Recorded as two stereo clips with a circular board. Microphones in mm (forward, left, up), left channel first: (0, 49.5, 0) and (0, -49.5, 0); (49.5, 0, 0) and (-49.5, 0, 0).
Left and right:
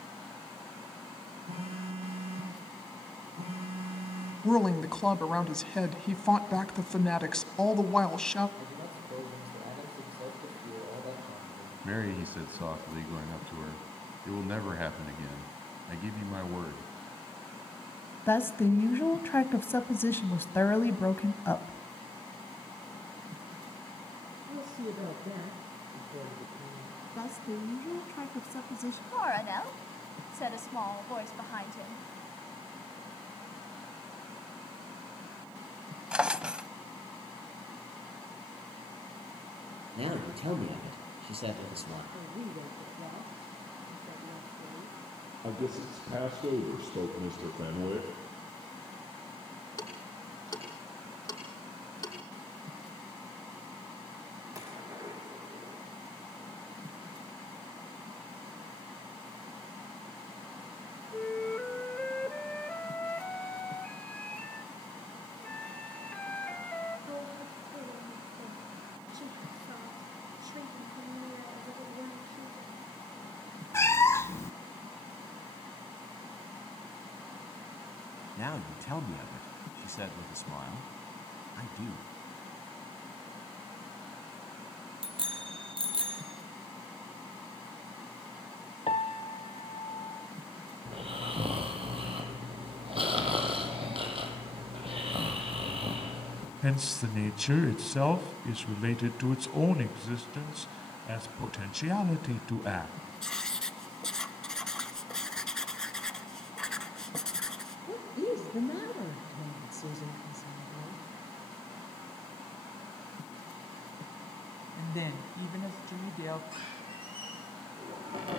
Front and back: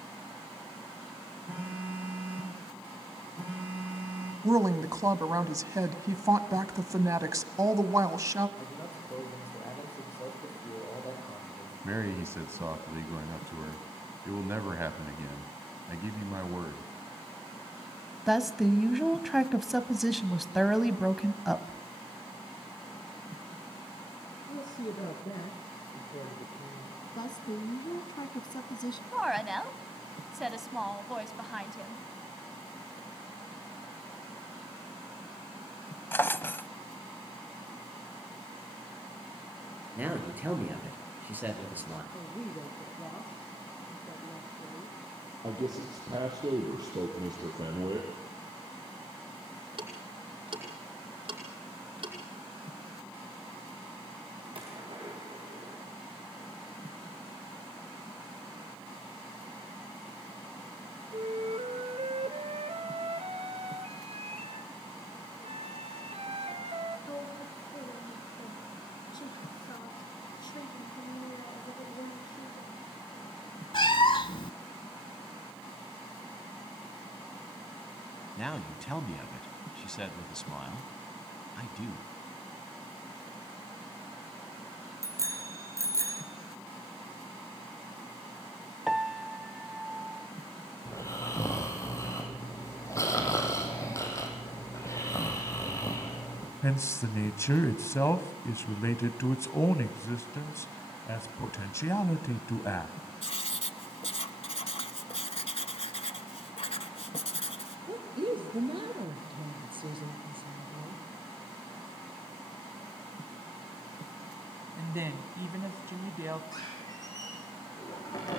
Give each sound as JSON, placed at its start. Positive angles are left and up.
{"t": 1.5, "sound": "a phone buzzing", "azimuth_deg": -105, "distance_m": 8.5}
{"t": 4.4, "sound": "a woman speaking", "azimuth_deg": 165, "distance_m": 1.1}
{"t": 8.6, "sound": "a man speaking", "azimuth_deg": -65, "distance_m": 7.0}
{"t": 11.8, "sound": "a man speaking", "azimuth_deg": -145, "distance_m": 1.3}
{"t": 18.3, "sound": "a woman speaking", "azimuth_deg": 90, "distance_m": 1.0}
{"t": 24.5, "sound": "a man speaking", "azimuth_deg": -40, "distance_m": 2.5}
{"t": 27.1, "sound": "a woman speaking", "azimuth_deg": 35, "distance_m": 1.7}
{"t": 29.1, "sound": "a woman speaking", "azimuth_deg": 95, "distance_m": 1.1}
{"t": 36.1, "sound": "a drawer", "azimuth_deg": -25, "distance_m": 0.6}
{"t": 40.0, "sound": "a man speaking", "azimuth_deg": -105, "distance_m": 4.0}
{"t": 42.1, "sound": "a woman speaking", "azimuth_deg": -75, "distance_m": 3.0}
{"t": 45.4, "sound": "a man speaking", "azimuth_deg": -135, "distance_m": 4.0}
{"t": 49.8, "sound": "ticking", "azimuth_deg": 150, "distance_m": 7.0}
{"t": 54.5, "sound": "a gunshot", "azimuth_deg": -145, "distance_m": 8.5}
{"t": 61.1, "sound": "a flute", "azimuth_deg": 170, "distance_m": 1.2}
{"t": 67.1, "sound": "a woman speaking", "azimuth_deg": -40, "distance_m": 3.5}
{"t": 73.7, "sound": "a cat meowing", "azimuth_deg": 30, "distance_m": 0.6}
{"t": 78.4, "sound": "a man speaking", "azimuth_deg": 75, "distance_m": 1.1}
{"t": 85.0, "sound": "a bicycle bell", "azimuth_deg": -120, "distance_m": 4.5}
{"t": 88.9, "sound": "a piano", "azimuth_deg": 95, "distance_m": 0.7}
{"t": 90.8, "sound": "snoring", "azimuth_deg": -60, "distance_m": 4.0}
{"t": 96.6, "sound": "a man speaking", "azimuth_deg": -5, "distance_m": 1.3}
{"t": 103.2, "sound": "writing", "azimuth_deg": 5, "distance_m": 0.8}
{"t": 107.9, "sound": "a woman speaking", "azimuth_deg": 145, "distance_m": 3.5}
{"t": 114.8, "sound": "a woman speaking", "azimuth_deg": 130, "distance_m": 1.4}
{"t": 116.5, "sound": "a squeak", "azimuth_deg": -50, "distance_m": 7.0}